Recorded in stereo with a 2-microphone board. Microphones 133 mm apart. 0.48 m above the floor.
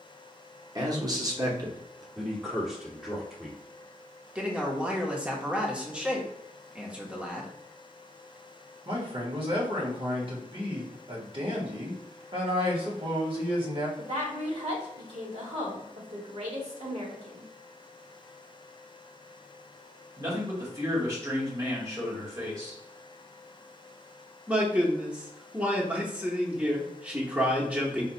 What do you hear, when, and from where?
0.8 s a man speaking: 30° right (ahead or behind), 0.8 m
2.1 s a man speaking: centre (ahead or behind), 1.3 m
4.3 s a man speaking: 10° right (ahead or behind), 0.8 m
8.8 s a man speaking: 40° right (ahead or behind), 1.2 m
14.0 s a woman speaking: 55° right (ahead or behind), 1.5 m
20.2 s a man speaking: 25° right (ahead or behind), 1.7 m
24.5 s a man speaking: 10° right (ahead or behind), 0.7 m